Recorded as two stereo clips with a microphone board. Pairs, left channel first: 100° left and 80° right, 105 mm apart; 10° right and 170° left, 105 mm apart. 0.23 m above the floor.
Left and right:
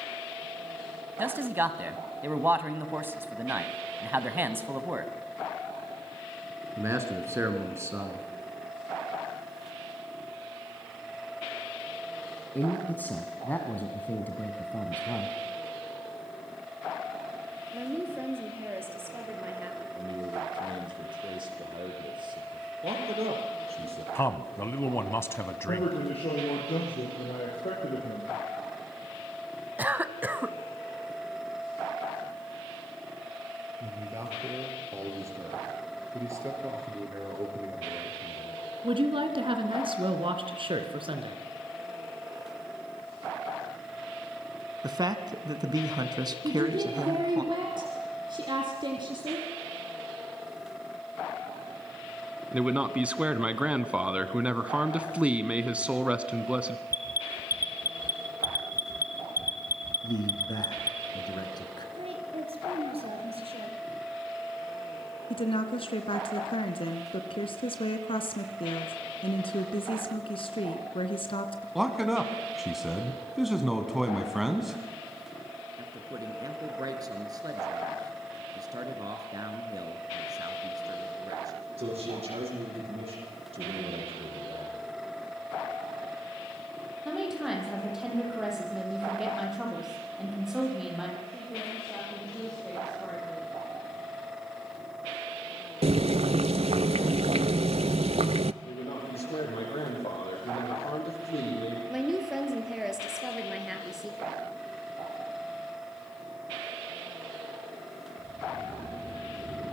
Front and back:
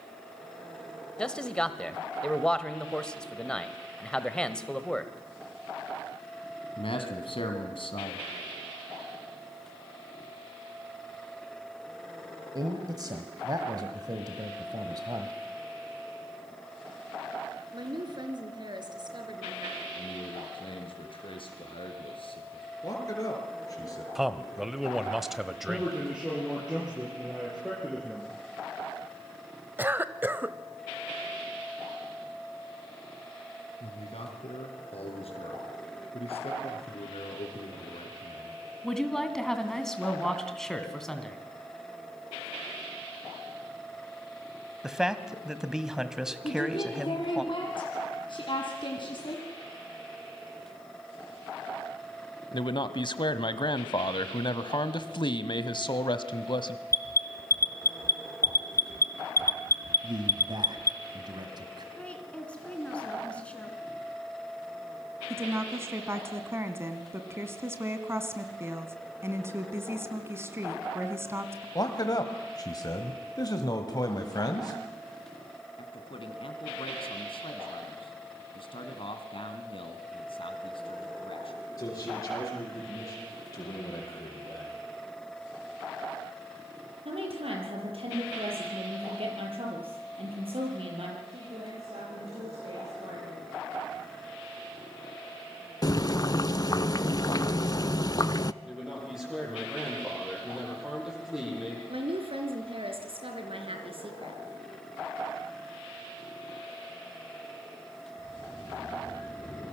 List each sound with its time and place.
1.2 s a man speaking: 75° right, 1.4 m
6.8 s a man speaking: 20° right, 2.5 m
12.6 s a man speaking: 165° left, 1.6 m
17.7 s a woman speaking: 145° right, 3.5 m
19.9 s a man speaking: 40° right, 4.5 m
22.8 s a man speaking: 65° right, 5.5 m
24.1 s a man speaking: 85° left, 1.1 m
25.7 s a man speaking: 85° left, 5.5 m
29.8 s a cough: 135° right, 1.0 m
33.8 s a man speaking: 20° right, 4.5 m
38.8 s a woman speaking: 95° right, 2.5 m
44.8 s a man speaking: 105° right, 1.7 m
46.4 s a woman speaking: 40° right, 2.5 m
52.5 s a man speaking: 5° right, 1.3 m
56.9 s an alarm: 30° right, 1.2 m
60.0 s a man speaking: 135° left, 2 m
62.0 s a woman speaking: 90° right, 4 m
65.3 s a woman speaking: 110° left, 2.5 m
71.8 s a man speaking: 5° left, 1.7 m
75.8 s a man speaking: 30° right, 2.5 m
81.8 s a man speaking: 65° right, 10 m
87.0 s a woman speaking: 165° right, 7.5 m
91.3 s a woman speaking: 175° right, 9 m
95.8 s boiling: 65° right, 0.6 m
98.6 s a man speaking: 85° left, 9 m
101.9 s a woman speaking: 165° right, 4 m
108.2 s a sliding door: 75° right, 3.5 m